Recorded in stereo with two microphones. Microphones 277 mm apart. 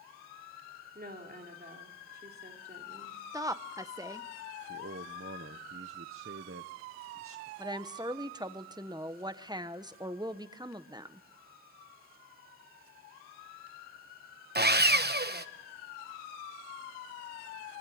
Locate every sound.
0.9 s a woman speaking: 35° right (ahead or behind), 3.5 m
3.3 s a woman speaking: 10° right (ahead or behind), 1.1 m
4.7 s a man speaking: 50° right (ahead or behind), 0.9 m
7.6 s a woman speaking: 15° right (ahead or behind), 1.1 m
14.6 s sawing: 35° right (ahead or behind), 1.0 m